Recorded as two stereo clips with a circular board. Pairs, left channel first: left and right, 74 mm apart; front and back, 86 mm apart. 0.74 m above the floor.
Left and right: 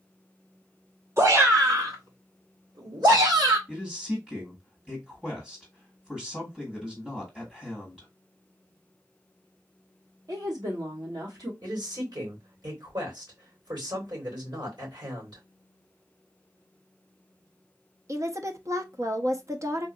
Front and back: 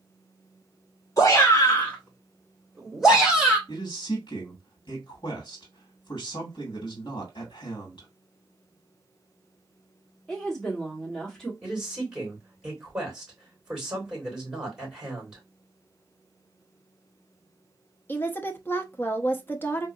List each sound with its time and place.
1.2 s a shout: 45° right, 1.1 m; by 3.6 s 100° right, 2 m
3.7 s a man speaking: 10° right, 1.6 m
10.3 s a woman speaking: 85° right, 1.9 m
11.6 s a man speaking: 100° right, 2.5 m
18.1 s a woman speaking: 60° right, 0.6 m